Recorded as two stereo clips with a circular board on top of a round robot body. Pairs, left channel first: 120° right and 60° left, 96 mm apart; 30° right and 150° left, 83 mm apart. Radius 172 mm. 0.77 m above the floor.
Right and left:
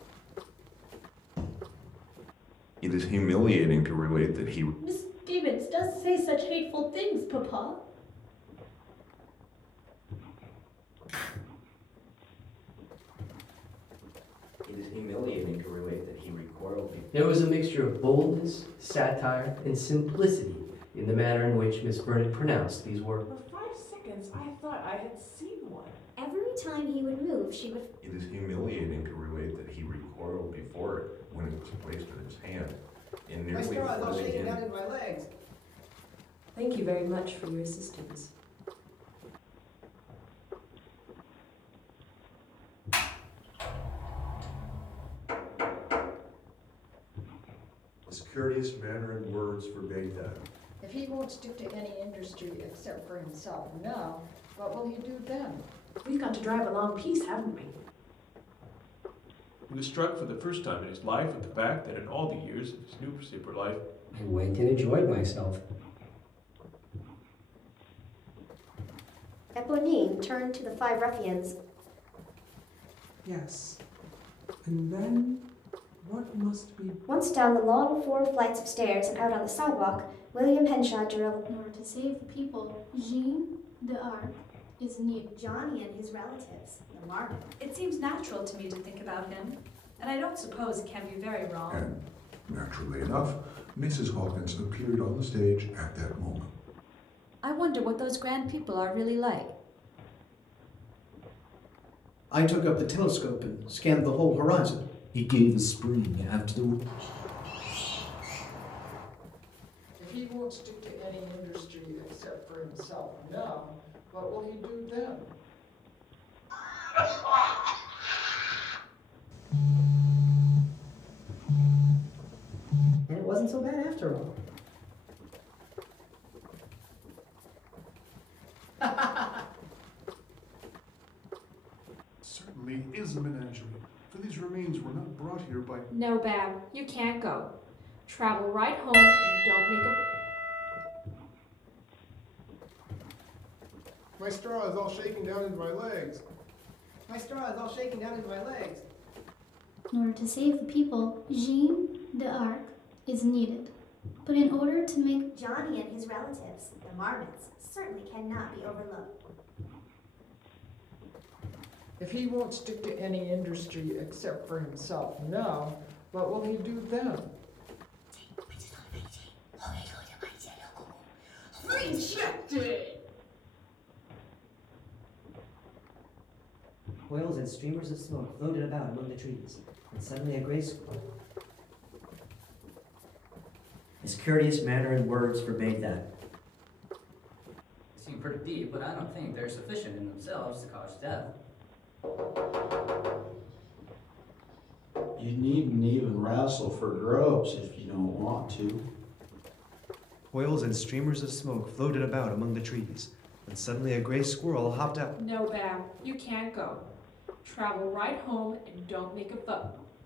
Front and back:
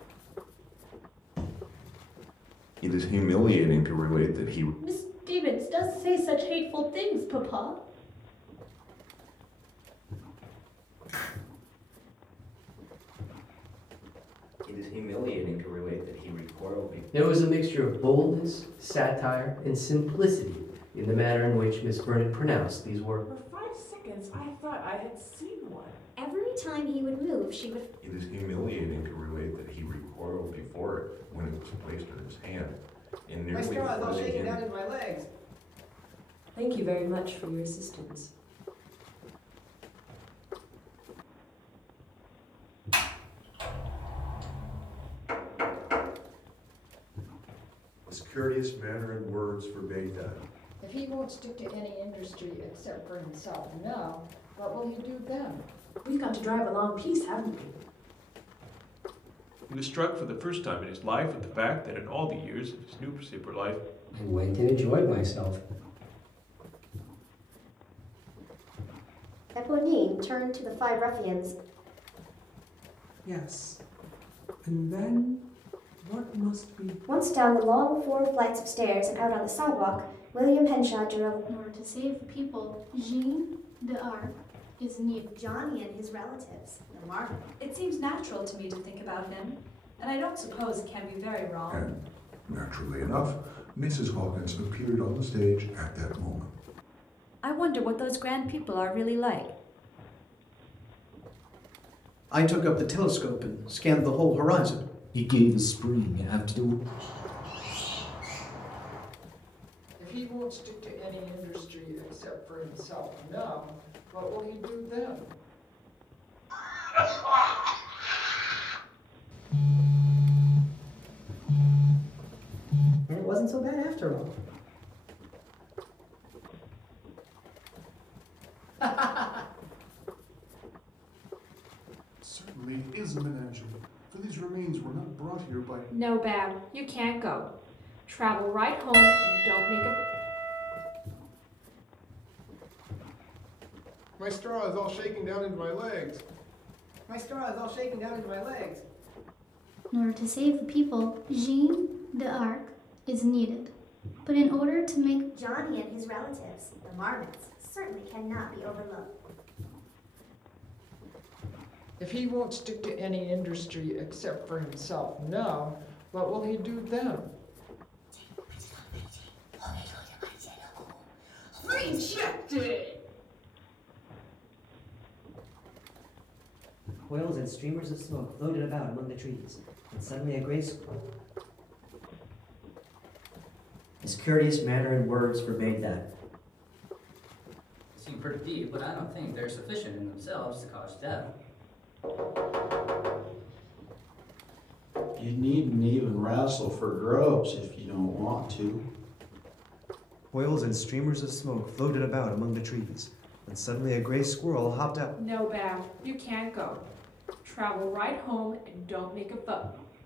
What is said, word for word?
It is humiliating to relate that he... Miss Stevens does say such hateful things, Papa. It is humiliating to relate that he recoiled me. There was a mixture of boldness, satire, and simplicity in the manner in which Miss Vernon pronounced these words. For five seconds, I thought I had seen one. Every time he would move, she would... It is humiliating to relate that he recoiled before it when it was placed in his hand. And nearly my straws all shaking down in my legs. Thank you very much for your assistance. His courteous manner and words forbade that. If he won't stick to any industry except for himself now, what will he do then? We've got to drive a long piece, haven't we? He was struck for the first time in his life with the fact that in all the years of his newspaper life, I went and enjoyed myself. Eponine turned to the five ruffians. Yes. And then, what must we... Once down the long four flights of stairs and out on the sidewalk, William Henshaw drove... In order to save people, Jean d'Arc is near Johnny and his relatives. Alarming. It seems natural to me to think about him, and I don't suppose it can be very wrong. And, naturally enough, Missus Hawkins appeared on the stage at that moment. I wonder what those grand people are really like. I took up the telescope and scanned the whole horizon. He gave a spring after the... If he won't stick to any industry except for himself now, what will he do then? And it wasn't so bad after all. Certainly is a menagerie, for these remains were not brought here by... No, Bab, you can't go. Travel right home and don't make a... My straw is all shaking down into my legs. My straw is all shaking down into my legs. In order to save the people, Jean d'Arc is needed. But in order to make Johnny and his relatives, the Marmots, certainly cannot be overlooked. If he won't stick to any industry except for himself now, what will he do then? Rejected! Coils and streamers of smoke floated about among the trees, and suddenly a gray squirrel. His courteous manner and words forbade that. They seem pretty deep, but I don't think they're sufficient in themselves to cause death. You needn't even wrestle for grubs if you don't want to. Coils and streamers of smoke floated about among the trees, and suddenly a gray squirrel hopped out. No, Bab, you can't go. Travel right home and don't make a foe.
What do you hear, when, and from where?
1.4 s an explosion: 55° left, 0.8 m
2.8 s a man speaking: 30° right, 0.5 m
4.8 s a woman speaking: 135° right, 1.5 m
11.1 s a hiss: 20° right, 0.7 m
14.7 s a man speaking: 90° right, 1.9 m
17.1 s a man speaking: 70° right, 0.9 m
23.3 s a woman speaking: 90° right, 2.0 m
26.2 s a woman speaking: 70° left, 0.7 m
28.0 s a man speaking: 15° left, 1.2 m
33.5 s a man speaking: 130° right, 1.9 m
36.6 s a woman speaking: 105° left, 1.0 m
42.9 s a sliding door: 170° left, 0.5 m
45.3 s knocking: 125° right, 1.8 m
48.1 s a man speaking: 95° right, 2.0 m
50.8 s a woman speaking: 35° right, 0.6 m
56.0 s a woman speaking: 15° right, 1.1 m
59.7 s a man speaking: 130° right, 0.8 m
64.1 s a man speaking: 55° right, 0.8 m
69.5 s a woman speaking: 150° left, 0.8 m
73.3 s a woman speaking: 30° left, 0.6 m
77.1 s a woman speaking: 150° left, 0.9 m
81.5 s a woman speaking: 105° right, 1.6 m
85.3 s a woman speaking: 115° right, 1.4 m
87.6 s a woman speaking: 25° right, 1.1 m
91.7 s a man speaking: 110° left, 1.1 m
97.4 s a woman speaking: 30° left, 0.5 m
102.3 s a man speaking: 115° right, 0.9 m
105.1 s a man speaking: 65° right, 0.6 m
106.8 s a squeak: 135° right, 1.0 m
110.0 s a woman speaking: 95° right, 1.7 m
116.5 s a cough: 120° right, 1.7 m
119.3 s a phone buzzing: 90° right, 0.5 m
123.1 s a man speaking: 75° right, 1.5 m
128.8 s laughter: 20° right, 1.0 m
132.2 s a man speaking: 165° left, 0.8 m
135.9 s a woman speaking: 90° left, 0.5 m
138.9 s a piano: 135° left, 1.2 m
144.2 s a man speaking: 45° left, 0.8 m
147.1 s a man speaking: 150° right, 1.2 m
149.9 s a woman speaking: 130° right, 0.6 m
155.3 s a woman speaking: 95° right, 1.6 m
162.0 s a woman speaking: 45° left, 0.7 m
168.1 s whispering: 145° left, 1.1 m
171.6 s a woman speaking: 40° left, 0.9 m
177.1 s a man speaking: 95° right, 0.7 m
180.9 s tapping: 145° right, 1.1 m
184.0 s a man speaking: 5° right, 1.1 m
187.9 s a man speaking: 60° right, 1.4 m
192.0 s knocking: 100° right, 0.9 m
195.2 s a man speaking: 115° right, 1.1 m
200.3 s a man speaking: 40° right, 0.6 m
205.2 s a woman speaking: 145° right, 1.2 m